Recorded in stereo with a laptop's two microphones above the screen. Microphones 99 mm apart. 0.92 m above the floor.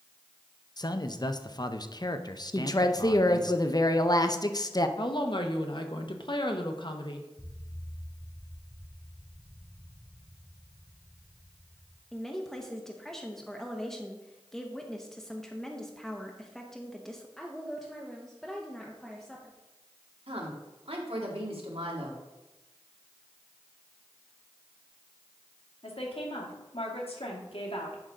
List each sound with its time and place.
0.8 s a man speaking: 45° left (ahead or behind), 0.5 m
2.5 s a woman speaking: 40° left (ahead or behind), 0.6 m
5.0 s a woman speaking: 50° left (ahead or behind), 0.9 m
7.4 s an explosion: 10° left (ahead or behind), 0.9 m
12.1 s a woman speaking: 5° left (ahead or behind), 0.8 m
17.4 s a woman speaking: centre (ahead or behind), 0.9 m
20.3 s a woman speaking: 70° right (ahead or behind), 1.8 m
25.8 s a woman speaking: 75° left (ahead or behind), 2 m